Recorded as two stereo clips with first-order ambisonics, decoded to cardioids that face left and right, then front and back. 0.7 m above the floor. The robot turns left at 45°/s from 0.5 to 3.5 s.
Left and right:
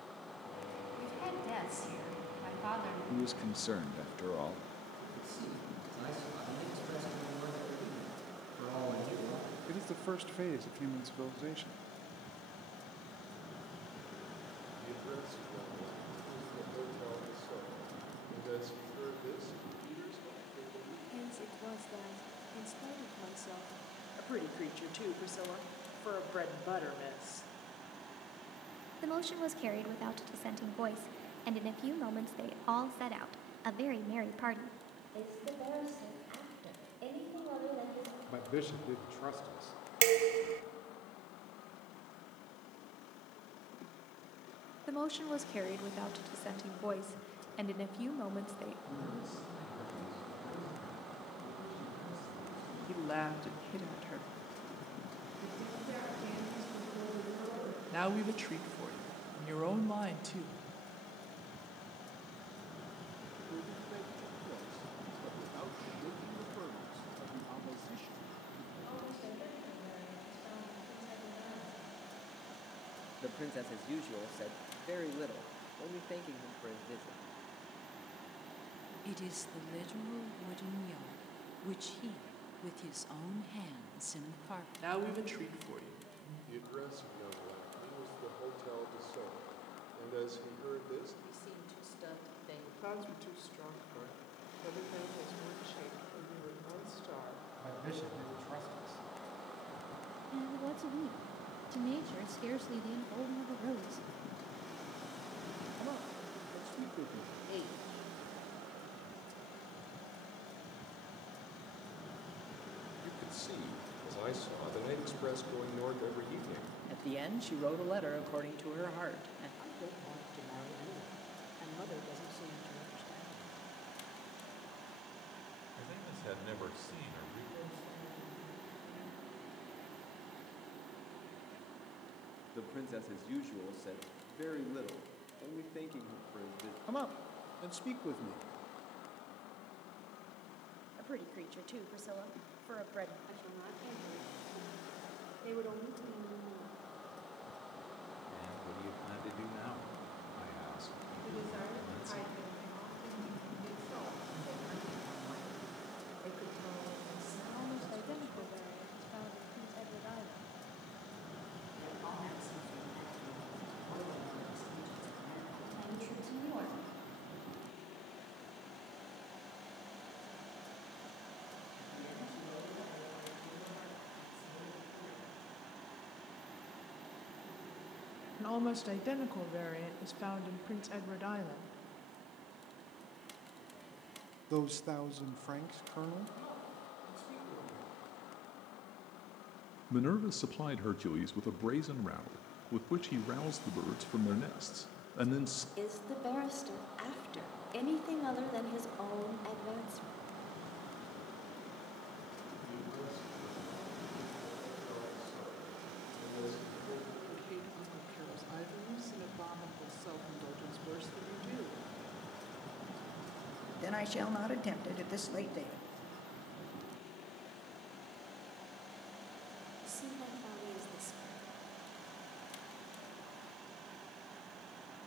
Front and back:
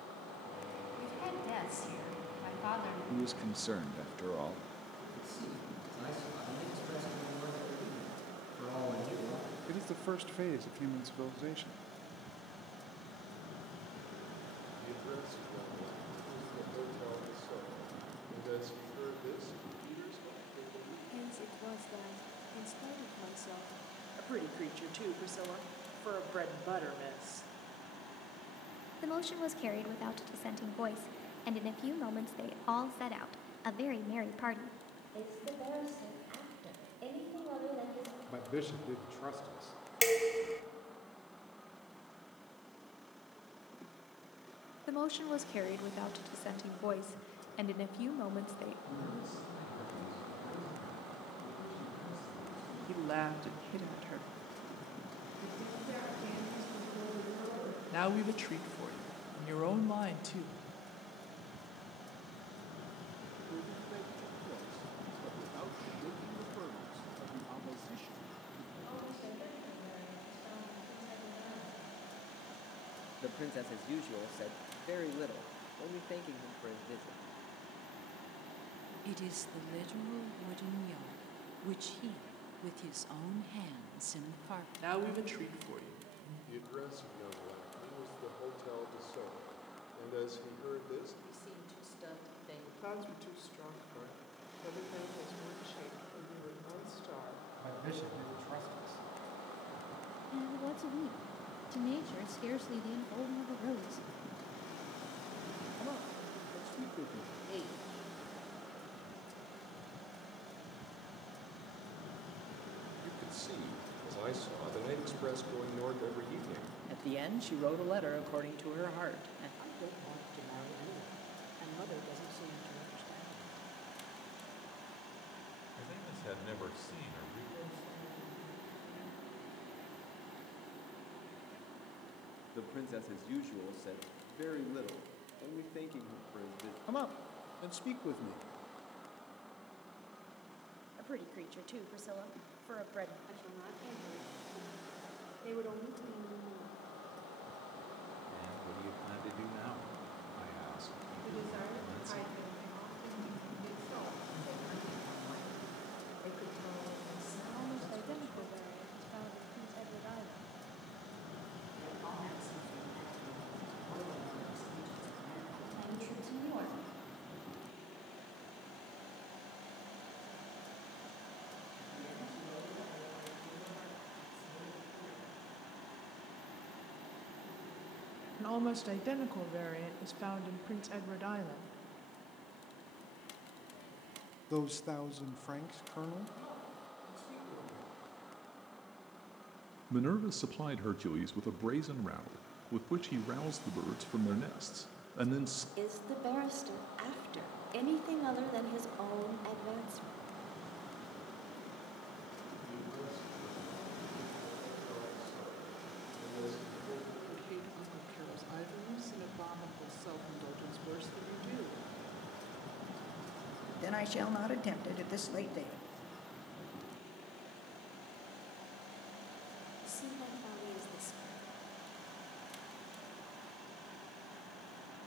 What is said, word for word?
We've had deaths here. My father... He was concerned, after all. It is the first phase of human civilization. The address is the hotel itself. And as he heard this, Peter's hence it was that, in spite of myself, a pretty creature too, Priscilla, for a bread and butter mess. The motion was carried without a dissenting voice, and in a few moments they all set out, a very merry party. It's the barrister after anything other than his... But Bishop didn't trust us. The motion was carried without a dissenting voice, and in a few moments they... He laughed and hit at her. Now we've a treat for you, in your own mind too. The princess, as usual, said very little, only thanking him for his visit. It is the literal wooden yoke which he, with his own hands, imparted. Now we've a treat for you. The address of young Lackey was the Hotel de Sol, and as he heard this, he seemed too stunned to think. The clouds were too strong for him. Everything was more shaped, and we were unstarved. My bishop didn't trust us. And what's a week? To nature, scarcely the unfolding of a rose. Come on, let's speak with you. Eight. You could see, as I saw, the Night Express going north every evening. At the end, she wrote a letter according to her heart. And I don't want to marry anyone, and Mother doesn't seem to understand. His Amos had never seen a real. The princess, as usual, said very little, only thanking him for his visit. Come up and speak with me. A pretty creature, too, Priscilla, for a bread. I shall not enter. They would only tell me more. And what do you plan to do now? I asked. The desire to hide them often did so. They could tell almost identical variants found in Prince Edward Island. An almost identical variant is found in Prince Edward Island. Those thousand francs, Colonel? Minerva supplied Hercules with a brazen rattle, with which he roused the birds from their nests, and then... S is the barrister after anything other than his own advancement? Worse than you do. Then I shall not attempt it at this late day. See my folly is this way.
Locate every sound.
1.0 s a woman speaking: 55° left, 4.5 m; by 3.0 s 35° right, 4.5 m
3.1 s a man speaking: 125° left, 0.5 m; by 4.7 s 105° left, 0.5 m
5.0 s a man speaking: 100° right, 6.5 m
9.7 s a man speaking: 150° right, 0.9 m
14.8 s a man speaking: 150° right, 3 m
21.1 s a woman speaking: 30° left, 1.4 m
24.2 s a woman speaking: 135° left, 1.7 m
29.0 s a woman speaking: 55° right, 1.0 m
35.1 s a woman speaking: 115° right, 3 m
38.3 s a man speaking: 80° left, 1.5 m
40.0 s dishes clattering: 90° right, 1.0 m
44.9 s a woman speaking: 5° left, 1.0 m
48.9 s a man speaking: 15° left, 9 m
52.9 s a woman speaking: 165° left, 1.0 m
55.4 s a woman speaking: 120° right, 8 m
57.9 s a woman speaking: 10° right, 1.0 m
63.5 s a man speaking: 140° right, 0.9 m
68.8 s a woman speaking: 55° left, 4 m
73.2 s a man speaking: 5° left, 0.8 m
79.0 s a woman speaking: straight behind, 0.8 m
84.8 s a woman speaking: 145° right, 1.8 m
86.5 s a man speaking: 45° right, 2.5 m
91.2 s a woman speaking: 85° left, 3 m
92.7 s a woman speaking: 60° left, 2.5 m
97.6 s a man speaking: 155° right, 4 m
100.3 s a woman speaking: 40° right, 0.9 m
105.8 s a man speaking: 80° right, 1.1 m
107.5 s a woman speaking: 80° left, 1.4 m
113.0 s a man speaking: 130° left, 2.5 m
116.9 s a man speaking: 160° right, 1.2 m
119.6 s a man speaking: 165° left, 2 m
125.8 s a man speaking: 60° right, 2.5 m
127.5 s a man speaking: 90° right, 3.5 m
132.5 s a man speaking: 10° left, 1.3 m
136.9 s a man speaking: straight ahead, 1.0 m
141.0 s a woman speaking: 130° right, 1.1 m
143.3 s a woman speaking: 115° right, 1.7 m
148.3 s a man speaking: 150° left, 1.5 m
151.2 s a woman speaking: 170° right, 3 m
154.3 s a woman speaking: 25° right, 2.5 m
157.5 s a woman speaking: 140° left, 1.1 m
161.8 s a woman speaking: 60° left, 7 m
165.5 s a woman speaking: 150° right, 5 m
171.8 s a man speaking: 95° left, 6.5 m
178.4 s a woman speaking: 150° left, 1.0 m
184.5 s a man speaking: 75° right, 0.7 m
186.3 s a man speaking: 80° left, 7.5 m
189.9 s a man speaking: 120° left, 0.5 m
195.8 s a woman speaking: 160° left, 1.8 m
202.7 s a man speaking: 90° left, 6 m
207.2 s a woman speaking: 145° right, 2 m
213.8 s a man speaking: 20° left, 1.3 m
219.8 s a woman speaking: 35° right, 2.5 m